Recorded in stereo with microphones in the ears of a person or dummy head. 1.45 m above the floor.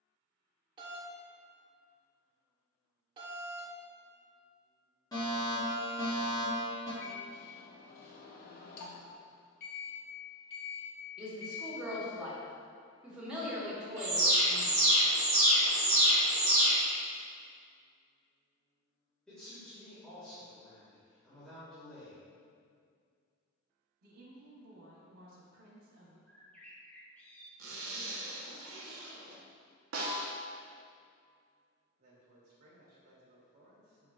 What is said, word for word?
Is the schoolgirl Flutter, who familiarly toys with It suits me also, Brandy, and without delay. The Indian boy was a prince of... Then towards spring I should like to go to Florence and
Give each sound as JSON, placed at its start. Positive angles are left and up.
{"t": 0.8, "sound": "a doorbell", "side_deg": -25, "distance_m": 0.6}
{"t": 5.1, "sound": "a fire alarm", "side_deg": 20, "distance_m": 1.5}
{"t": 7.0, "sound": "a microwave", "side_deg": 60, "distance_m": 0.7}
{"t": 11.2, "sound": "a woman speaking", "side_deg": -5, "distance_m": 1.1}
{"t": 14.0, "sound": "an alarm", "side_deg": -50, "distance_m": 0.9}
{"t": 19.3, "sound": "a man speaking", "side_deg": 5, "distance_m": 1.0}
{"t": 24.0, "sound": "a woman speaking", "side_deg": -65, "distance_m": 0.7}
{"t": 26.3, "sound": "a bird", "side_deg": 10, "distance_m": 0.5}
{"t": 27.6, "sound": "a zipper", "side_deg": -80, "distance_m": 0.7}
{"t": 29.9, "sound": "a snare drum", "side_deg": -60, "distance_m": 0.6}
{"t": 32.0, "sound": "a man speaking", "side_deg": -50, "distance_m": 0.9}